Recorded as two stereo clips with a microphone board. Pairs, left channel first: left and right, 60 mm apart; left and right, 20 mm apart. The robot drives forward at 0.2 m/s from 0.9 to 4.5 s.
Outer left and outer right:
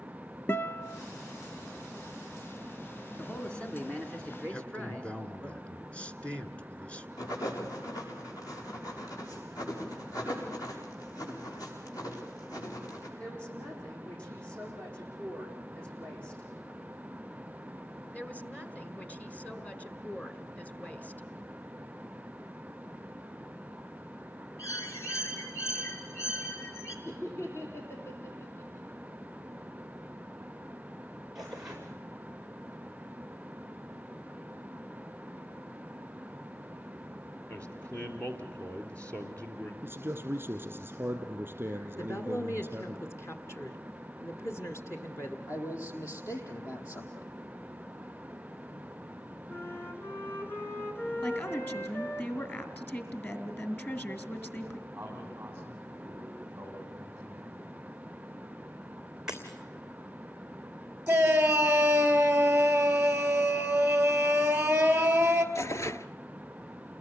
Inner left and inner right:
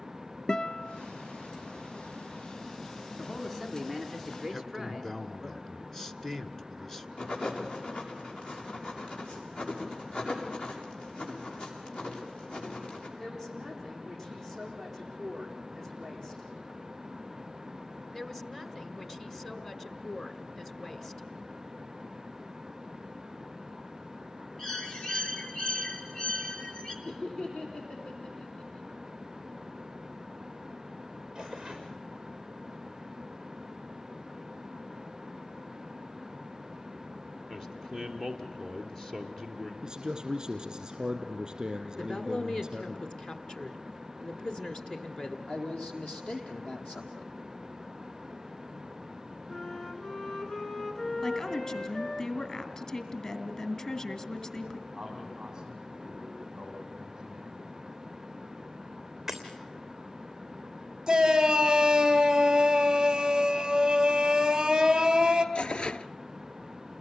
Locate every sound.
0.5 s a guitar: 40° left (ahead or behind), 0.5 m; by 1.0 s 45° left (ahead or behind), 0.5 m
3.2 s a man speaking: 15° left (ahead or behind), 2 m
4.5 s a man speaking: 20° left (ahead or behind), 1.5 m
7.2 s writing: 70° left (ahead or behind), 7.5 m
13.2 s a woman speaking: 20° left (ahead or behind), 8 m
18.1 s a woman speaking: 25° left (ahead or behind), 1.5 m
24.6 s a bird: 55° left (ahead or behind), 3 m
27.1 s laughter: 50° left (ahead or behind), 3.5 m
31.4 s tearing paper: 10° right (ahead or behind), 6 m
37.5 s a man speaking: 25° left (ahead or behind), 3 m
39.8 s a man speaking: 40° right (ahead or behind), 2 m
42.0 s a woman speaking: 50° left (ahead or behind), 2.0 m
45.5 s a man speaking: 60° left (ahead or behind), 4.5 m
49.5 s a flute: 40° left (ahead or behind), 2 m
51.2 s a woman speaking: 40° left (ahead or behind), 2.5 m
54.9 s a man speaking: 25° right (ahead or behind), 7 m
59.3 s breaking glass: 15° right (ahead or behind), 3 m
61.1 s a shout: 25° right (ahead or behind), 3 m
65.5 s tearing paper: 60° left (ahead or behind), 0.7 m